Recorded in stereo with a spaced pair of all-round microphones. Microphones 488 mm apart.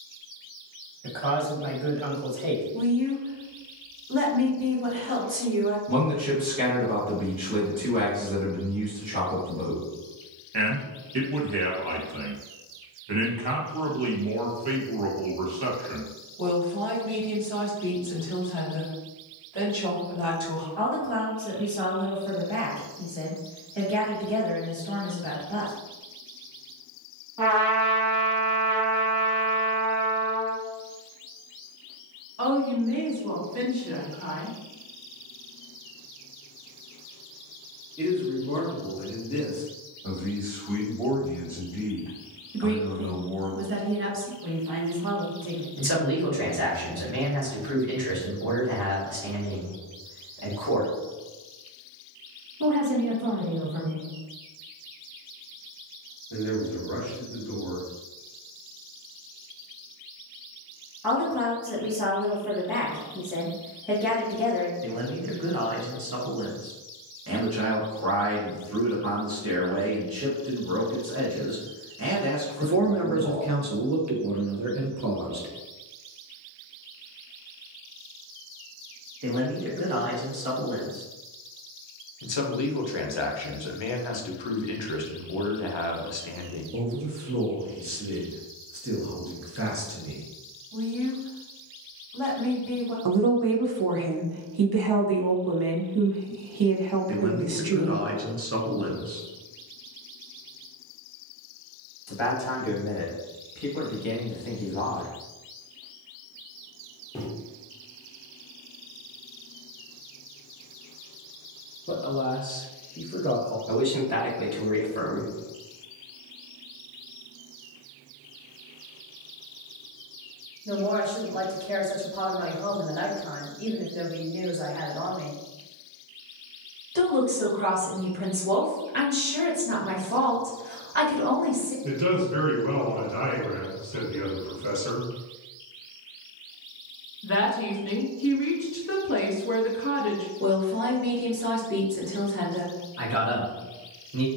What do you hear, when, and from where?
1.0 s a man speaking: 75° right (ahead or behind), 0.9 m
2.7 s a woman speaking: 25° right (ahead or behind), 1.1 m
5.9 s a man speaking: 80° right, 1.6 m
10.5 s a man speaking: 60° right (ahead or behind), 0.7 m
16.4 s a woman speaking: 75° right (ahead or behind), 1.5 m
20.8 s a woman speaking: 80° right, 1.6 m
27.4 s a trumpet: 10° right (ahead or behind), 1.4 m
32.4 s a woman speaking: 30° right (ahead or behind), 1.4 m
38.0 s a man speaking: 15° left (ahead or behind), 0.8 m
40.0 s a man speaking: 75° right (ahead or behind), 1.6 m
42.5 s a woman speaking: 25° right (ahead or behind), 0.6 m
44.4 s a woman speaking: 45° right (ahead or behind), 1.0 m
45.8 s a man speaking: 55° right (ahead or behind), 1.2 m
52.6 s a woman speaking: 45° right (ahead or behind), 1.1 m
56.3 s a man speaking: 70° right (ahead or behind), 1.3 m
61.0 s a woman speaking: 5° left (ahead or behind), 1.0 m
64.8 s a man speaking: 50° right (ahead or behind), 0.6 m
67.3 s a man speaking: 30° right (ahead or behind), 0.7 m
72.6 s a man speaking: 35° right (ahead or behind), 0.6 m
79.2 s a man speaking: 50° right (ahead or behind), 0.9 m
82.2 s a man speaking: 70° left (ahead or behind), 0.6 m
86.7 s a man speaking: 30° right (ahead or behind), 0.7 m
90.7 s a woman speaking: 70° right (ahead or behind), 1.6 m
93.0 s a woman speaking: 50° right (ahead or behind), 0.6 m
97.1 s a man speaking: 30° right (ahead or behind), 0.5 m
102.1 s a man speaking: 85° left, 0.9 m
107.2 s a microwave: 10° left (ahead or behind), 0.5 m
111.9 s a man speaking: 15° left (ahead or behind), 0.5 m
113.7 s a man speaking: 75° right (ahead or behind), 1.5 m
120.7 s a woman speaking: 60° right (ahead or behind), 1.0 m
127.0 s a woman speaking: 20° right (ahead or behind), 0.9 m
131.8 s a man speaking: 40° right (ahead or behind), 1.1 m
137.2 s a woman speaking: 30° left (ahead or behind), 0.5 m
140.4 s a woman speaking: 20° right (ahead or behind), 0.9 m
143.0 s a man speaking: 30° right (ahead or behind), 0.8 m